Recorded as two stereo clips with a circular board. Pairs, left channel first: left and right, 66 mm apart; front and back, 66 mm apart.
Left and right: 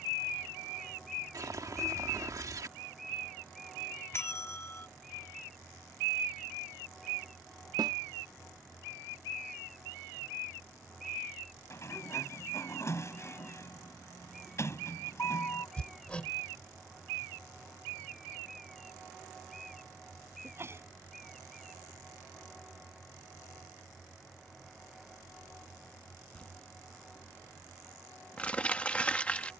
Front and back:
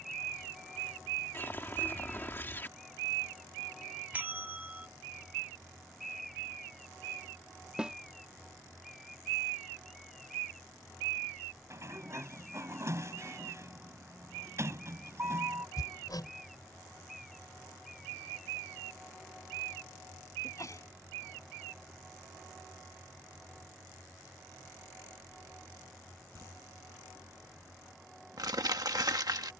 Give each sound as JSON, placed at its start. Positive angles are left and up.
{"t": 1.3, "sound": "a whoosh", "azimuth_deg": -55}
{"t": 4.1, "sound": "a bell", "azimuth_deg": 125}
{"t": 7.8, "sound": "a snare drum", "azimuth_deg": -105}
{"t": 11.7, "sound": "a sliding door", "azimuth_deg": 135}
{"t": 15.8, "sound": "hammering", "azimuth_deg": 20}
{"t": 20.4, "sound": "a sneeze", "azimuth_deg": -40}
{"t": 26.4, "sound": "crumpling", "azimuth_deg": 160}